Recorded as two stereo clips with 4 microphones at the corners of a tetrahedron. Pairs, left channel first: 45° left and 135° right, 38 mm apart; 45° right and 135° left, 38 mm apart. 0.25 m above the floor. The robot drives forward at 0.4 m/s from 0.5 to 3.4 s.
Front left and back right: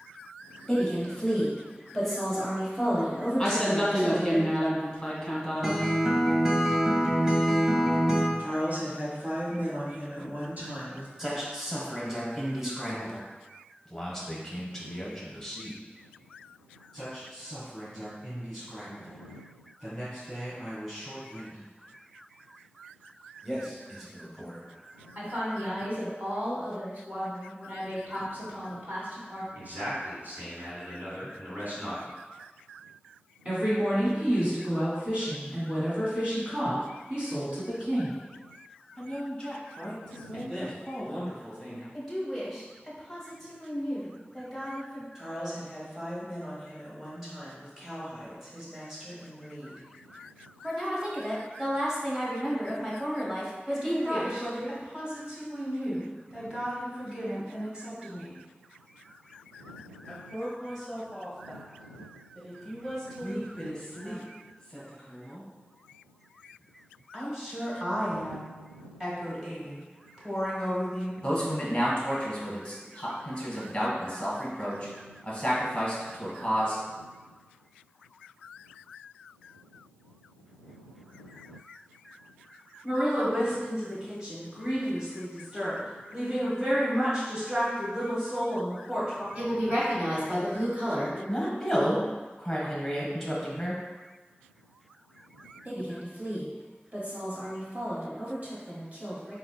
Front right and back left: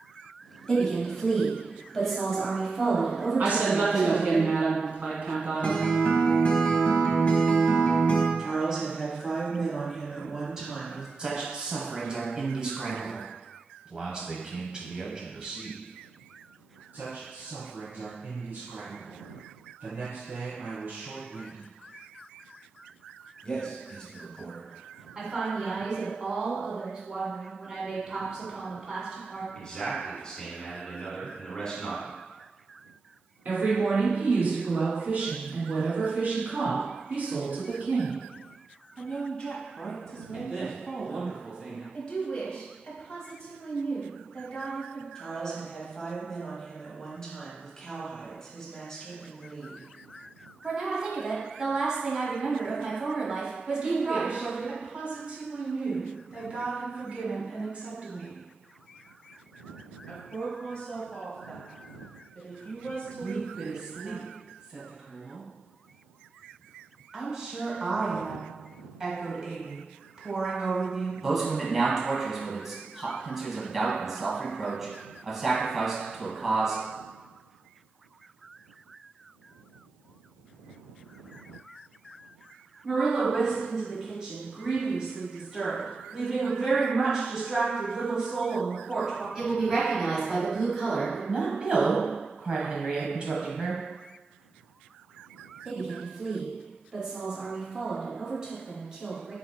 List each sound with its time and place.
0.7 s a woman speaking: straight ahead, 1.3 m; by 4.4 s straight behind, 1.1 m
3.4 s a woman speaking: 120° left, 1.5 m
5.6 s a guitar: 70° right, 0.6 m
8.4 s a woman speaking: 155° right, 1.5 m
11.2 s a man speaking: 150° left, 1.2 m
13.8 s a man speaking: 105° left, 1.0 m
16.9 s a man speaking: 135° left, 1.8 m
23.4 s a man speaking: 55° right, 1.0 m
25.1 s a woman speaking: 165° right, 1.8 m
29.5 s a man speaking: 110° right, 1.7 m
33.5 s a woman speaking: 165° left, 1.9 m
39.0 s a woman speaking: 10° right, 1.0 m
40.3 s a man speaking: 160° left, 1.6 m
41.9 s a woman speaking: 50° right, 1.0 m
45.1 s a woman speaking: 80° right, 1.2 m
50.6 s a woman speaking: 160° left, 1.0 m
53.7 s a woman speaking: 165° left, 1.7 m
60.1 s a woman speaking: 50° right, 1.3 m
63.2 s a woman speaking: 90° left, 1.4 m
67.1 s a woman speaking: 165° left, 1.3 m
71.2 s a man speaking: 75° left, 1.1 m
82.8 s a woman speaking: 175° left, 1.2 m
89.3 s a woman speaking: 160° right, 1.7 m
91.3 s a woman speaking: 125° left, 1.3 m
95.7 s a woman speaking: 165° right, 1.7 m